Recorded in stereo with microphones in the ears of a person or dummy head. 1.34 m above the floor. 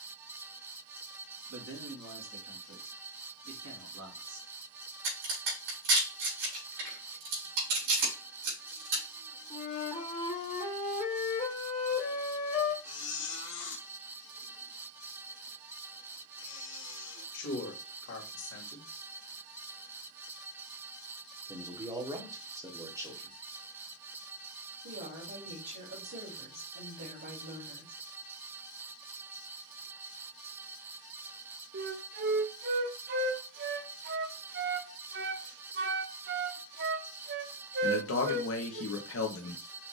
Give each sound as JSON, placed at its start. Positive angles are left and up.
{"t": 1.5, "sound": "a man speaking", "side_deg": -70, "distance_m": 1.7}
{"t": 5.0, "sound": "a crack", "side_deg": -60, "distance_m": 3.0}
{"t": 9.5, "sound": "a flute", "side_deg": 35, "distance_m": 1.1}
{"t": 12.8, "sound": "a squeak", "side_deg": 80, "distance_m": 1.7}
{"t": 17.3, "sound": "a man speaking", "side_deg": 70, "distance_m": 1.8}
{"t": 21.5, "sound": "a man speaking", "side_deg": -15, "distance_m": 1.1}
{"t": 24.8, "sound": "a woman speaking", "side_deg": -65, "distance_m": 3.0}
{"t": 31.7, "sound": "a flute", "side_deg": -55, "distance_m": 0.6}
{"t": 37.8, "sound": "a man speaking", "side_deg": 65, "distance_m": 1.1}